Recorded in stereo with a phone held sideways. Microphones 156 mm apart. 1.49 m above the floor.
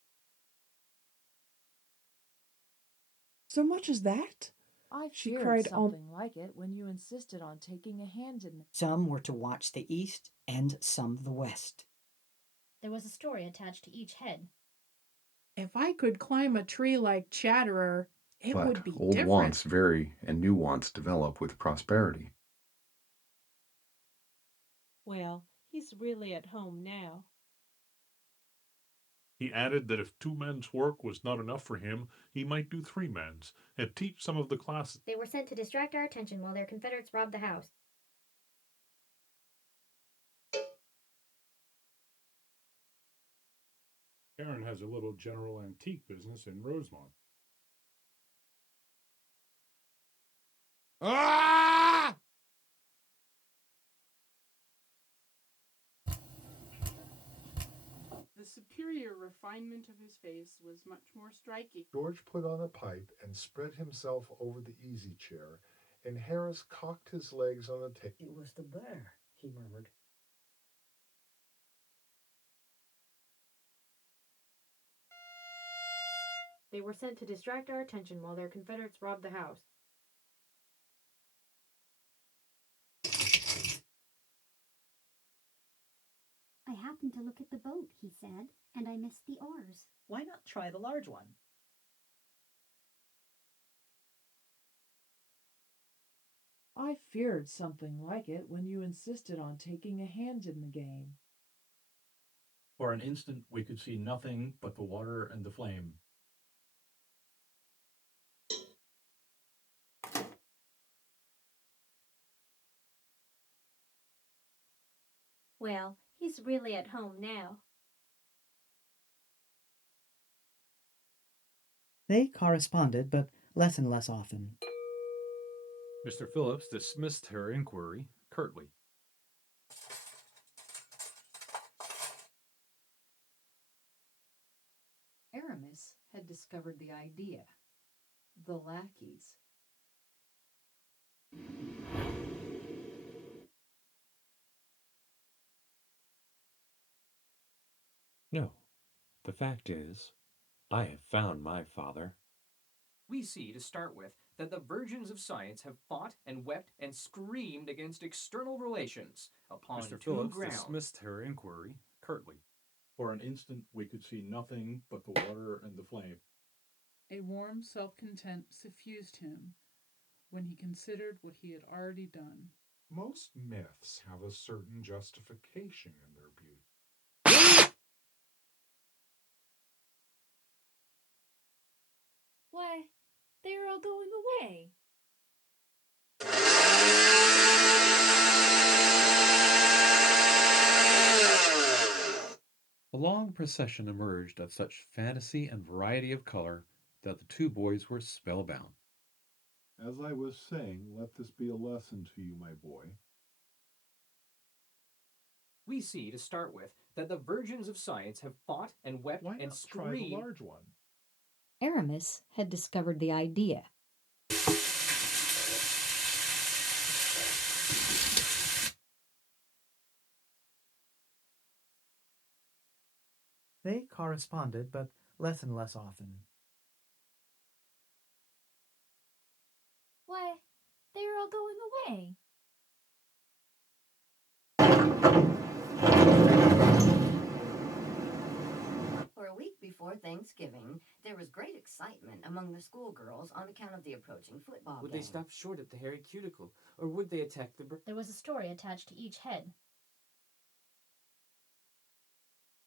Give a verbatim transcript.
So much as that? I she cried something al- like it when you insisted on taking a hand in it. Some were to watch the east and some the west. There was a story attached to each head. If I could climb a tree like Chatterer, it but would be old different. Wants vary and new wants develop with prosperity. Well, he's really at home now. He added that if two men's work was not enough for him, he might do three men's and teach some of the classes. They were sent to distract our attention while their confederates robbed the house. Aaron has a little general antique business in Rosemont. Ah! The superior refinement of his face was much more striking. George put on a pipe and spread himself over the easy chair, and Harris cocked his legs on the table. It was the bear, he murmured. They were sent to distract our attention while their confederates robbed the house. I happened to look at the boat, he said, and I missed the oars. Why not try the large one? I feared something like it when you insisted on taking a hand in the game. For an instant, we could see nothing but the water and the flame. Well, he's really at home now. They corresponded, but less and less often. Mister Phillips dismissed her inquiry curtly. Aramis had discovered the idea. The lackeys. No, the fact is, I have found my father. We see, to start with, that the virgins of science have fought and wept and screamed against external relations upon Mister two Phillips grounds. Dismissed her inquiry curtly. For an instant, we could see nothing but the water and the flame. A warm self-content suffused him when he considered what he had already done. Most myths have a certain justification in their beauty. Why, they're all going away. A long procession emerged of such fantasy and variety of color that the two boys were spellbound. As I was saying, let this be a lesson to you, my boy. We see, to start with, that the virgins of science have fought and wept Why and screamed. Why not try the large one? Aramis had discovered the idea. They corresponded, but less and less often. Why, they're all going away. For a week before Thanksgiving, there was great excitement among the schoolgirls on account of the approaching football would game. Would they stop short at the hairy cuticle, or would they attack the... Br- there was a story attached to each head.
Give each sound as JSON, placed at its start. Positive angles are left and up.
{"t": 3.5, "sound": "a woman speaking", "side_deg": -55, "distance_m": 0.5}
{"t": 4.9, "sound": "a woman speaking", "side_deg": 30, "distance_m": 0.7}
{"t": 8.7, "sound": "a man speaking", "side_deg": 45, "distance_m": 0.6}
{"t": 12.8, "sound": "a woman speaking", "side_deg": 50, "distance_m": 1.2}
{"t": 15.6, "sound": "a woman speaking", "side_deg": -75, "distance_m": 0.6}
{"t": 18.5, "sound": "a man speaking", "side_deg": 15, "distance_m": 1.1}
{"t": 25.1, "sound": "a woman speaking", "side_deg": 40, "distance_m": 0.6}
{"t": 29.4, "sound": "a man speaking", "side_deg": 0, "distance_m": 0.9}
{"t": 35.1, "sound": "a woman speaking", "side_deg": 65, "distance_m": 0.9}
{"t": 40.5, "sound": "a cowbell", "side_deg": 15, "distance_m": 2.5}
{"t": 44.4, "sound": "a man speaking", "side_deg": -60, "distance_m": 0.8}
{"t": 51.0, "sound": "a scream", "side_deg": 0, "distance_m": 0.8}
{"t": 56.1, "sound": "dripping", "side_deg": -30, "distance_m": 1.4}
{"t": 58.4, "sound": "a woman speaking", "side_deg": 10, "distance_m": 2.0}
{"t": 61.9, "sound": "a man speaking", "side_deg": -10, "distance_m": 2.0}
{"t": 68.2, "sound": "a man speaking", "side_deg": 15, "distance_m": 2.5}
{"t": 75.1, "sound": "a violin", "side_deg": 15, "distance_m": 0.6}
{"t": 76.7, "sound": "a woman speaking", "side_deg": -10, "distance_m": 1.9}
{"t": 83.0, "sound": "crumpling", "side_deg": 25, "distance_m": 2.5}
{"t": 86.7, "sound": "a woman speaking", "side_deg": -15, "distance_m": 2.5}
{"t": 90.1, "sound": "a man speaking", "side_deg": 10, "distance_m": 1.8}
{"t": 96.8, "sound": "a woman speaking", "side_deg": 55, "distance_m": 0.7}
{"t": 102.8, "sound": "a man speaking", "side_deg": 10, "distance_m": 2.5}
{"t": 108.5, "sound": "a cowbell", "side_deg": -40, "distance_m": 1.2}
{"t": 110.0, "sound": "a microwave", "side_deg": 20, "distance_m": 0.8}
{"t": 115.6, "sound": "a woman speaking", "side_deg": 10, "distance_m": 1.9}
{"t": 122.1, "sound": "a man speaking", "side_deg": 55, "distance_m": 0.6}
{"t": 124.6, "sound": "a clink", "side_deg": 45, "distance_m": 1.0}
{"t": 126.0, "sound": "a man speaking", "side_deg": -10, "distance_m": 0.6}
{"t": 129.7, "sound": "cutlery clinking", "side_deg": 20, "distance_m": 1.8}
{"t": 135.3, "sound": "a woman speaking", "side_deg": 15, "distance_m": 1.5}
{"t": 141.3, "sound": "a whoosh", "side_deg": 5, "distance_m": 2.0}
{"t": 148.3, "sound": "a man speaking", "side_deg": 45, "distance_m": 0.6}
{"t": 153.1, "sound": "a man speaking", "side_deg": 0, "distance_m": 1.3}
{"t": 159.8, "sound": "a man speaking", "side_deg": -15, "distance_m": 0.8}
{"t": 163.0, "sound": "a man speaking", "side_deg": 20, "distance_m": 1.9}
{"t": 165.2, "sound": "dishes clattering", "side_deg": -40, "distance_m": 0.7}
{"t": 167.1, "sound": "a woman speaking", "side_deg": 90, "distance_m": 0.7}
{"t": 172.9, "sound": "a man speaking", "side_deg": 10, "distance_m": 2.0}
{"t": 177.2, "sound": "a drill", "side_deg": -10, "distance_m": 0.6}
{"t": 182.5, "sound": "a woman speaking", "side_deg": -50, "distance_m": 0.9}
{"t": 186.2, "sound": "a blender", "side_deg": -5, "distance_m": 1.3}
{"t": 192.9, "sound": "a man speaking", "side_deg": 70, "distance_m": 0.6}
{"t": 199.8, "sound": "a man speaking", "side_deg": 25, "distance_m": 2.5}
{"t": 205.7, "sound": "a man speaking", "side_deg": 25, "distance_m": 1.9}
{"t": 209.2, "sound": "a man speaking", "side_deg": 10, "distance_m": 0.7}
{"t": 211.6, "sound": "a woman speaking", "side_deg": 35, "distance_m": 0.7}
{"t": 214.3, "sound": "frying", "side_deg": 0, "distance_m": 1.3}
{"t": 217.7, "sound": "scissors", "side_deg": 35, "distance_m": 1.2}
{"t": 223.6, "sound": "a man speaking", "side_deg": -10, "distance_m": 0.9}
{"t": 230.1, "sound": "a woman speaking", "side_deg": -25, "distance_m": 1.9}
{"t": 234.6, "sound": "a sliding door", "side_deg": -20, "distance_m": 0.8}
{"t": 239.2, "sound": "a woman speaking", "side_deg": 10, "distance_m": 2.5}
{"t": 244.8, "sound": "a man speaking", "side_deg": -25, "distance_m": 1.2}
{"t": 247.9, "sound": "a woman speaking", "side_deg": -25, "distance_m": 1.7}